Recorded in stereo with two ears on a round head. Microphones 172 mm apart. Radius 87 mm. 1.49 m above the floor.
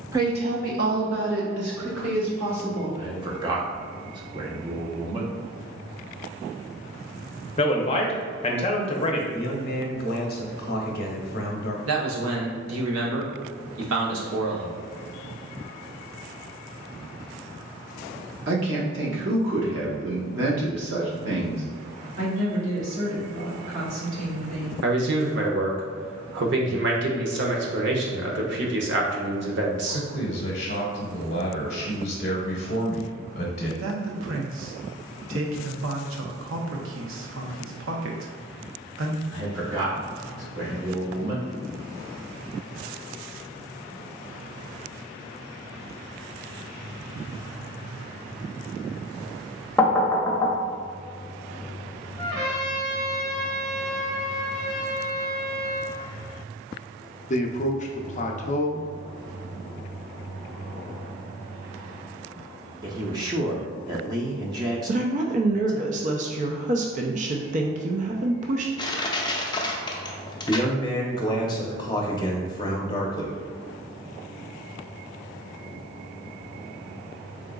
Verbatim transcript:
Pray tell me all about it as quickly as possible. I forgot, exclaimed the old woman. Go invite and tell him to bring it. The young man glanced at the clock again and frowned darkly. That was when, do you remember? He found us quarreling. I can't think who could have invented such things. I never did assert it, thought Constantine thing. I resumed my work, hoping he might give me some explanation of the previous afternoon's events. Quickly as I shot to the ladder, she was there before me, a dead. That the prince, taking a bunch of copper keys from his pocket, and I had forgotten, exclaimed the old woman. They approached the plateau. Yet he was sure that Lee and Jackson... But I'm rather nervous lest your husband should think you haven't pushed... The young man glanced at the clock again and frowned darkly.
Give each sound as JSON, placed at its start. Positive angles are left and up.
{"t": 0.1, "sound": "a woman speaking", "side_deg": -15, "distance_m": 0.6}
{"t": 3.0, "sound": "a man speaking", "side_deg": -25, "distance_m": 0.8}
{"t": 7.6, "sound": "a man speaking", "side_deg": 30, "distance_m": 0.6}
{"t": 9.3, "sound": "a man speaking", "side_deg": 55, "distance_m": 0.8}
{"t": 11.8, "sound": "a man speaking", "side_deg": -80, "distance_m": 1.0}
{"t": 18.5, "sound": "a man speaking", "side_deg": -65, "distance_m": 1.2}
{"t": 22.2, "sound": "a woman speaking", "side_deg": -35, "distance_m": 1.7}
{"t": 24.8, "sound": "a man speaking", "side_deg": -60, "distance_m": 0.9}
{"t": 29.9, "sound": "a man speaking", "side_deg": 50, "distance_m": 0.9}
{"t": 33.8, "sound": "a man speaking", "side_deg": -75, "distance_m": 0.8}
{"t": 39.3, "sound": "a man speaking", "side_deg": -65, "distance_m": 1.6}
{"t": 49.8, "sound": "knocking", "side_deg": 10, "distance_m": 0.9}
{"t": 52.2, "sound": "a trumpet", "side_deg": 5, "distance_m": 1.3}
{"t": 57.3, "sound": "a man speaking", "side_deg": 40, "distance_m": 0.5}
{"t": 62.8, "sound": "a man speaking", "side_deg": -20, "distance_m": 0.6}
{"t": 64.9, "sound": "a woman speaking", "side_deg": -40, "distance_m": 0.5}
{"t": 68.8, "sound": "crushing", "side_deg": 25, "distance_m": 0.6}
{"t": 70.5, "sound": "a man speaking", "side_deg": 20, "distance_m": 0.7}